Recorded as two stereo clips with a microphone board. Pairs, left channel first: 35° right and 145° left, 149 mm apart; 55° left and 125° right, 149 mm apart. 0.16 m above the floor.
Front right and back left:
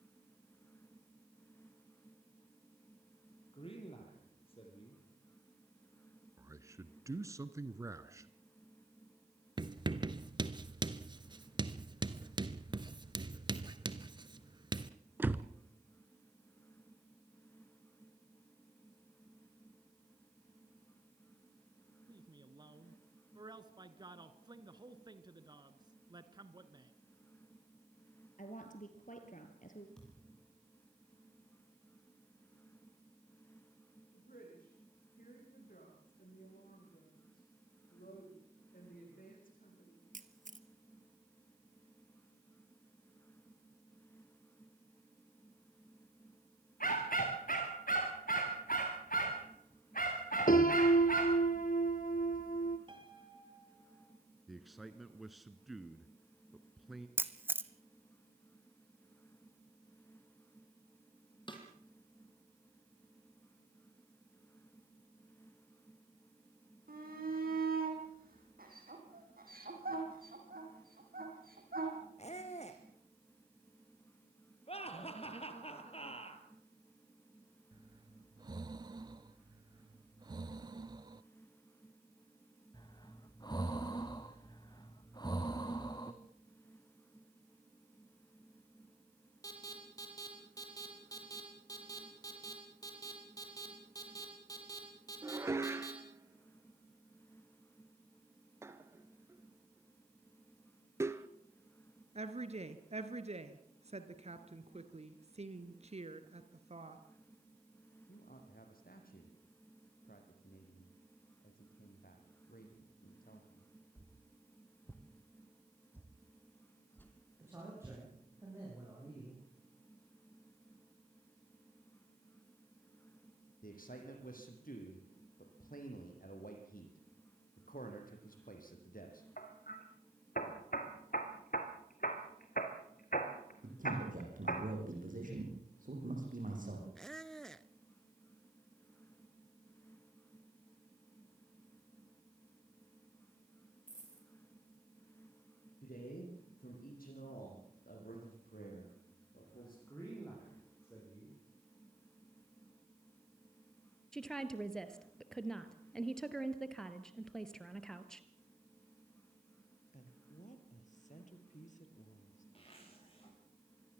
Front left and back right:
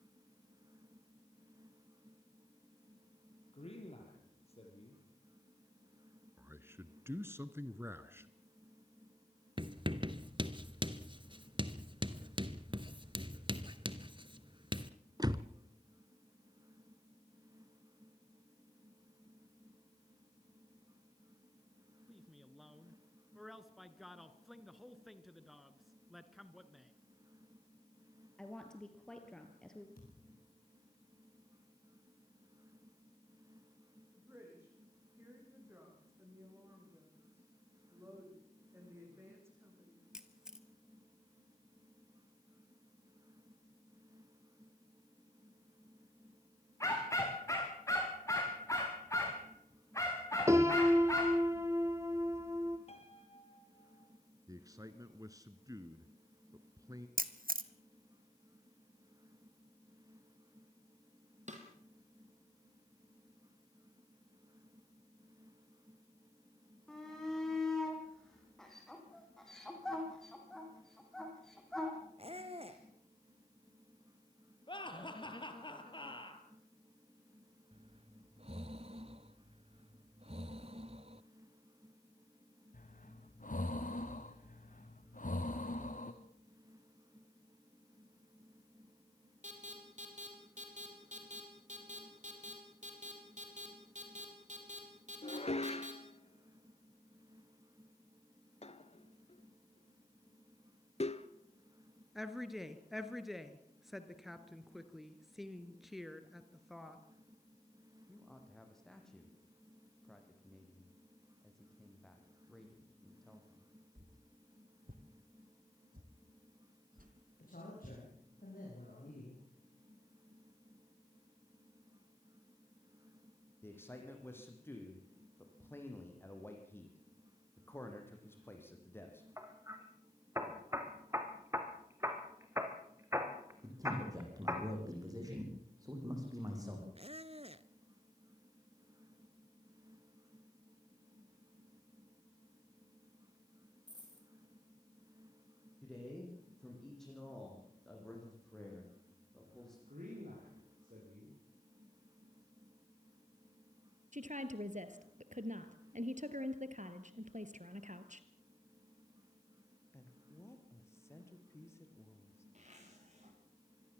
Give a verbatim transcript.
Green lad, said he. I should do something rash. Leave me alone, or else, by God, I'll fling the whole thing to the dogs, let come what may. I want to be quite drunk as we... British, hearing the dogs and the alarm guns, rode in the advance company. The excitement was subdued, but plain... Every day, every day, said the captain quickly, seeming cheered at the thought. You ought to have a statue, cried the Canadian as he came back, radiant from the telephone. It's on a trip, and then we're not leaving. The excitement was subdued, but plainly at a white heat. The coroner took his place at the desk. I can't object to my worldly position, so it must be myself. Today, from each and all, thy worth of prayer, the whole green line, said he. She tried to resist, but could not, and he took her into the cottage and placed her on a couch. And what a centerpiece it was.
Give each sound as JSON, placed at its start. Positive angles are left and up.
{"t": 3.5, "sound": "a man speaking", "azimuth_deg": 15, "distance_m": 4.0}
{"t": 6.4, "sound": "a man speaking", "azimuth_deg": -175, "distance_m": 1.1}
{"t": 9.6, "sound": "writing", "azimuth_deg": -165, "distance_m": 1.1}
{"t": 15.2, "sound": "a door slam", "azimuth_deg": -150, "distance_m": 0.8}
{"t": 22.1, "sound": "a man speaking", "azimuth_deg": 150, "distance_m": 1.5}
{"t": 28.4, "sound": "a woman speaking", "azimuth_deg": -30, "distance_m": 2.5}
{"t": 30.0, "sound": "a thud", "azimuth_deg": 50, "distance_m": 7.5}
{"t": 34.1, "sound": "a woman speaking", "azimuth_deg": -50, "distance_m": 9.5}
{"t": 40.1, "sound": "a camera shutter", "azimuth_deg": 150, "distance_m": 1.7}
{"t": 46.8, "sound": "a dog barking", "azimuth_deg": -15, "distance_m": 5.0}
{"t": 50.5, "sound": "a piano", "azimuth_deg": -55, "distance_m": 1.8}
{"t": 52.9, "sound": "a piano", "azimuth_deg": 95, "distance_m": 3.0}
{"t": 54.5, "sound": "a man speaking", "azimuth_deg": -125, "distance_m": 1.2}
{"t": 57.2, "sound": "a camera shutter", "azimuth_deg": -140, "distance_m": 1.1}
{"t": 61.5, "sound": "a snare drum", "azimuth_deg": -90, "distance_m": 4.0}
{"t": 66.9, "sound": "a shout", "azimuth_deg": 140, "distance_m": 6.5}
{"t": 72.2, "sound": "a squeak", "azimuth_deg": -75, "distance_m": 2.5}
{"t": 74.7, "sound": "laughter", "azimuth_deg": 5, "distance_m": 3.5}
{"t": 77.7, "sound": "breathing", "azimuth_deg": -160, "distance_m": 0.6}
{"t": 82.7, "sound": "breathing", "azimuth_deg": 30, "distance_m": 2.5}
{"t": 86.1, "sound": "a guitar", "azimuth_deg": 75, "distance_m": 1.2}
{"t": 89.4, "sound": "an alarm", "azimuth_deg": -100, "distance_m": 5.0}
{"t": 95.2, "sound": "dishes clattering", "azimuth_deg": 80, "distance_m": 1.1}
{"t": 102.2, "sound": "a woman speaking", "azimuth_deg": 150, "distance_m": 2.0}
{"t": 108.1, "sound": "a man speaking", "azimuth_deg": -30, "distance_m": 5.0}
{"t": 114.0, "sound": "a whoosh", "azimuth_deg": -110, "distance_m": 2.5}
{"t": 117.4, "sound": "a man speaking", "azimuth_deg": 75, "distance_m": 9.0}
{"t": 123.6, "sound": "a man speaking", "azimuth_deg": -20, "distance_m": 5.0}
{"t": 129.4, "sound": "hammering", "azimuth_deg": -55, "distance_m": 3.5}
{"t": 133.6, "sound": "a man speaking", "azimuth_deg": 170, "distance_m": 7.5}
{"t": 136.9, "sound": "a squeak", "azimuth_deg": -120, "distance_m": 0.6}
{"t": 143.9, "sound": "a dropped coin", "azimuth_deg": -65, "distance_m": 5.0}
{"t": 145.8, "sound": "a man speaking", "azimuth_deg": -30, "distance_m": 6.5}
{"t": 149.9, "sound": "a man speaking", "azimuth_deg": -110, "distance_m": 8.0}
{"t": 154.1, "sound": "a woman speaking", "azimuth_deg": -120, "distance_m": 1.9}
{"t": 159.9, "sound": "a woman speaking", "azimuth_deg": -15, "distance_m": 3.0}
{"t": 162.6, "sound": "a zipper", "azimuth_deg": -85, "distance_m": 8.0}